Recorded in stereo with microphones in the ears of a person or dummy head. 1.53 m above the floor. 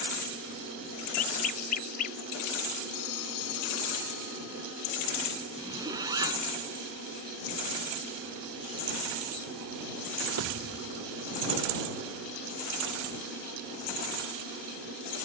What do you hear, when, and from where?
1.2 s a bird: 40° left (ahead or behind)
2.9 s a phone ringing: 80° left
5.6 s a zipper: 10° right (ahead or behind)
10.4 s a pop: 65° right (ahead or behind)